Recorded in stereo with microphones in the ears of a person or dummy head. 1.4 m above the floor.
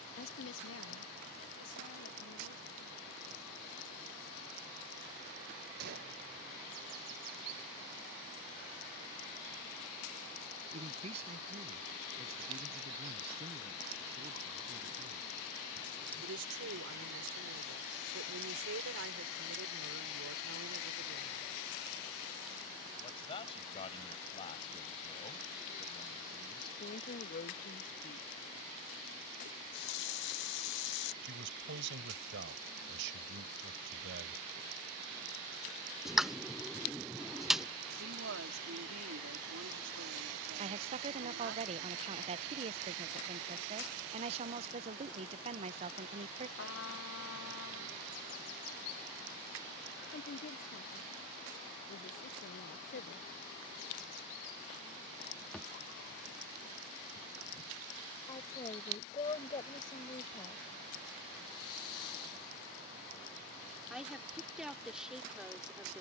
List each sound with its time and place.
0.2 s a woman speaking: 45° left (ahead or behind); by 5.7 s 70° left (ahead or behind)
5.8 s a gunshot: 60° right (ahead or behind)
10.7 s a man speaking: 35° right (ahead or behind)
16.2 s a woman speaking: 80° right
23.0 s a man speaking: 30° left (ahead or behind)
26.8 s a woman speaking: 45° left (ahead or behind)
29.4 s a running tap: 70° left (ahead or behind)
31.2 s a man speaking: 70° right (ahead or behind)
36.0 s a pop: centre (ahead or behind)
37.9 s a woman speaking: 85° right
40.6 s a woman speaking: 35° right (ahead or behind)
46.6 s a trumpet: 80° left
50.1 s a woman speaking: 50° left (ahead or behind)
55.5 s a thud: 5° left (ahead or behind)
58.3 s a woman speaking: 30° left (ahead or behind)
61.4 s a hiss: 30° left (ahead or behind)
63.9 s a woman speaking: centre (ahead or behind)